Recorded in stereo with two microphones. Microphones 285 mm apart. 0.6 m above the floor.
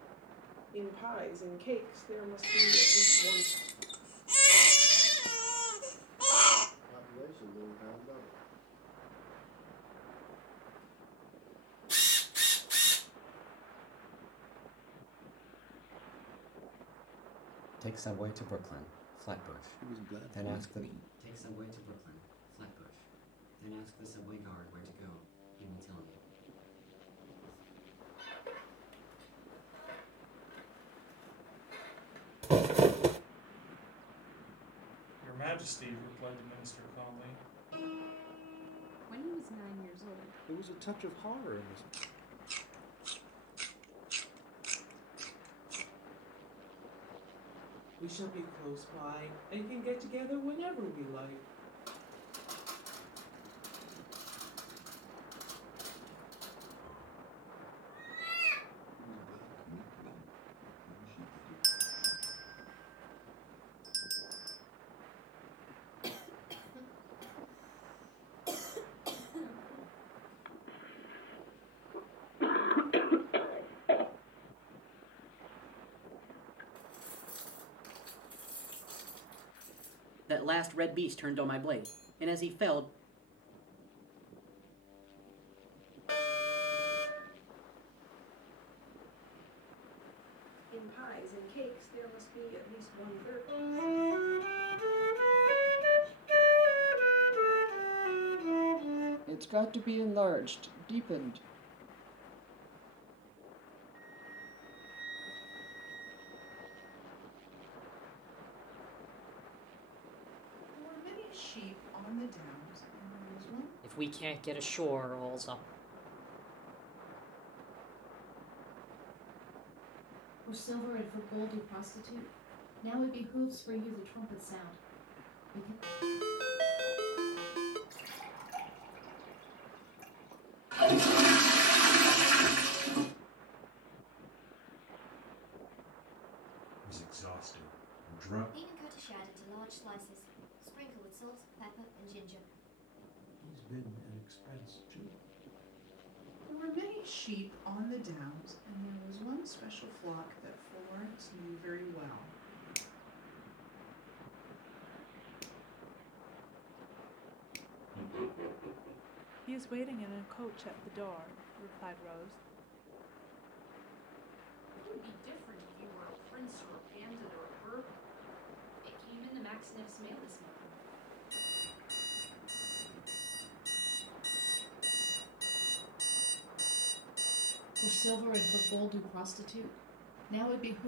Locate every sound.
0.7 s a woman speaking: 25° right (ahead or behind), 2.5 m
2.4 s a baby crying: 20° left (ahead or behind), 0.7 m
6.8 s a man speaking: 20° left (ahead or behind), 1.4 m
11.9 s a drill: 45° left (ahead or behind), 5.5 m
17.8 s a man speaking: 10° left (ahead or behind), 0.8 m
19.8 s a man speaking: 35° right (ahead or behind), 0.7 m
21.2 s a man speaking: 50° left (ahead or behind), 4.5 m
27.5 s a squeak: 35° left (ahead or behind), 1.5 m
32.4 s crumpling: 25° right (ahead or behind), 0.5 m
35.2 s a man speaking: 30° left (ahead or behind), 2.5 m
37.7 s a piano: 70° left (ahead or behind), 3.5 m
39.1 s a woman speaking: 10° right (ahead or behind), 1.3 m
40.5 s a man speaking: 40° left (ahead or behind), 0.6 m
41.9 s chewing: 70° right (ahead or behind), 0.6 m
48.0 s a woman speaking: 35° right (ahead or behind), 2.0 m
51.9 s a dropped coin: 60° right (ahead or behind), 4 m
56.8 s a cat meowing: 10° left (ahead or behind), 3.5 m
59.0 s a man speaking: 70° left (ahead or behind), 6 m
61.6 s a doorbell: 15° right (ahead or behind), 1.0 m
66.0 s a cough: 10° right (ahead or behind), 1.5 m
70.5 s a cough: 40° left (ahead or behind), 0.9 m
76.8 s keys jangling: 15° left (ahead or behind), 3 m
80.3 s a man speaking: 45° right (ahead or behind), 0.9 m
81.8 s a chime: 55° left (ahead or behind), 3 m
86.1 s an alarm: 50° left (ahead or behind), 1.1 m
90.7 s a woman speaking: 55° left (ahead or behind), 3 m
93.5 s a flute: 35° right (ahead or behind), 0.9 m
99.3 s a woman speaking: 20° right (ahead or behind), 0.7 m
104.0 s a flute: 50° right (ahead or behind), 1.8 m
110.8 s a woman speaking: 35° left (ahead or behind), 4.5 m
113.8 s a man speaking: centre (ahead or behind), 0.6 m
120.5 s a woman speaking: 70° left (ahead or behind), 3.5 m
125.8 s a ringtone: 50° right (ahead or behind), 0.9 m
127.9 s a splash: 35° right (ahead or behind), 2 m
130.7 s a toilet flushing: 55° right (ahead or behind), 1.2 m
136.8 s a man speaking: 60° left (ahead or behind), 4.5 m
138.5 s a woman speaking: 30° left (ahead or behind), 3.5 m
143.4 s a man speaking: 15° left (ahead or behind), 4 m
146.5 s a woman speaking: 55° right (ahead or behind), 1.9 m
152.8 s a finger snap: 30° left (ahead or behind), 0.7 m
157.9 s laughter: 50° left (ahead or behind), 5 m
159.5 s a woman speaking: centre (ahead or behind), 0.6 m
164.8 s a woman speaking: 50° left (ahead or behind), 4.5 m
168.8 s a woman speaking: 60° right (ahead or behind), 3.5 m
171.3 s an alarm clock: 40° left (ahead or behind), 5 m
177.8 s a woman speaking: 75° left (ahead or behind), 2.5 m